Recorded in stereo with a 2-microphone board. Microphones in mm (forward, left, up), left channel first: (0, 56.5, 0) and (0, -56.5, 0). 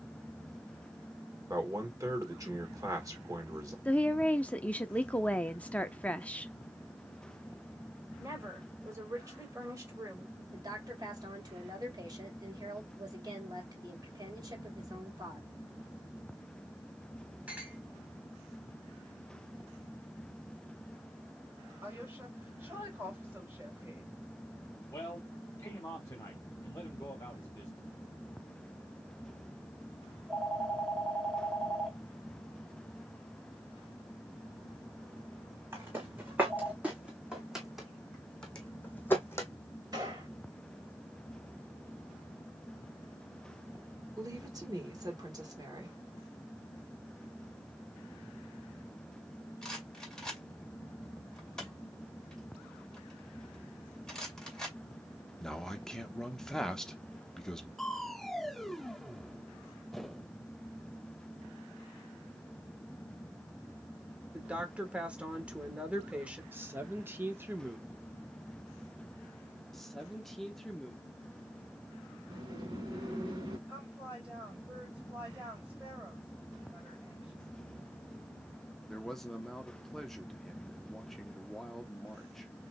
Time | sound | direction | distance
1.5 | a man speaking | 30° right (ahead or behind) | 2 m
3.9 | a woman speaking | 10° left (ahead or behind) | 0.6 m
8.2 | a woman speaking | 30° right (ahead or behind) | 3 m
10.5 | a woman speaking | 35° right (ahead or behind) | 2.5 m
17.5 | a clink | 15° right (ahead or behind) | 2.5 m
21.8 | a woman speaking | 25° right (ahead or behind) | 3 m
24.9 | a man speaking | 25° left (ahead or behind) | 1.4 m
30.1 | a phone ringing | centre (ahead or behind) | 2.5 m
35.7 | footsteps | 20° right (ahead or behind) | 2.5 m
39.9 | a gunshot | 35° right (ahead or behind) | 2 m
44.2 | a woman speaking | 35° right (ahead or behind) | 1.9 m
49.6 | a rattle | 5° left (ahead or behind) | 2 m
55.4 | a man speaking | 5° left (ahead or behind) | 0.9 m
57.8 | crushing | centre (ahead or behind) | 0.5 m
64.3 | a woman speaking | 10° right (ahead or behind) | 1.2 m
66.5 | a man speaking | 20° right (ahead or behind) | 0.9 m
69.7 | a man speaking | 5° left (ahead or behind) | 0.8 m
72.3 | a sliding door | 40° right (ahead or behind) | 2 m
73.7 | a woman speaking | 15° right (ahead or behind) | 2.5 m
78.9 | a man speaking | 5° left (ahead or behind) | 0.7 m